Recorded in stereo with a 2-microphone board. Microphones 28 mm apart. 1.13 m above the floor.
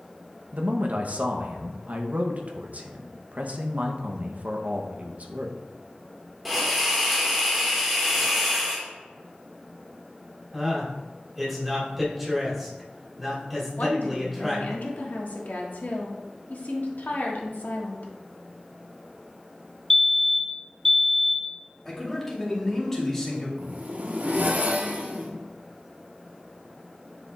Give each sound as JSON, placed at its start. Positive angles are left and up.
{"t": 0.5, "sound": "a man speaking", "side_deg": -55, "distance_m": 0.8}
{"t": 6.5, "sound": "a hiss", "side_deg": -5, "distance_m": 1.7}
{"t": 10.5, "sound": "a man speaking", "side_deg": 0, "distance_m": 3.0}
{"t": 13.8, "sound": "a woman speaking", "side_deg": 75, "distance_m": 1.6}
{"t": 19.9, "sound": "a fire alarm", "side_deg": 10, "distance_m": 1.2}
{"t": 21.9, "sound": "a man speaking", "side_deg": 10, "distance_m": 3.0}
{"t": 23.6, "sound": "a zipper", "side_deg": -65, "distance_m": 1.0}